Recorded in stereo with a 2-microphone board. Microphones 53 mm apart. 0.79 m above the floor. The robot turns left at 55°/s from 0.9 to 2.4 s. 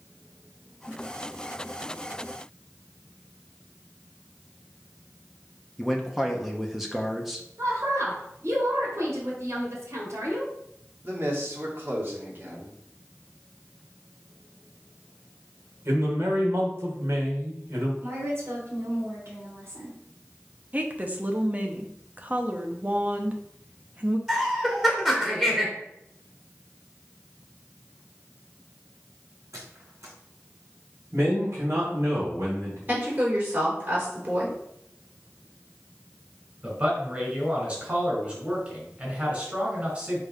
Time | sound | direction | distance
5.8 | a man speaking | 5° right (ahead or behind) | 0.9 m
7.6 | a woman speaking | 65° right (ahead or behind) | 2.5 m
11.0 | a man speaking | 45° right (ahead or behind) | 2 m
15.8 | a man speaking | 60° right (ahead or behind) | 2.5 m
18.0 | a woman speaking | 55° right (ahead or behind) | 2.5 m
20.7 | a woman speaking | 30° right (ahead or behind) | 0.9 m
24.3 | laughter | 10° right (ahead or behind) | 1.8 m
29.5 | a squeak | 75° right (ahead or behind) | 4 m
31.1 | a man speaking | 60° right (ahead or behind) | 3 m
32.9 | a woman speaking | 40° right (ahead or behind) | 3.5 m
36.6 | a man speaking | 25° right (ahead or behind) | 3 m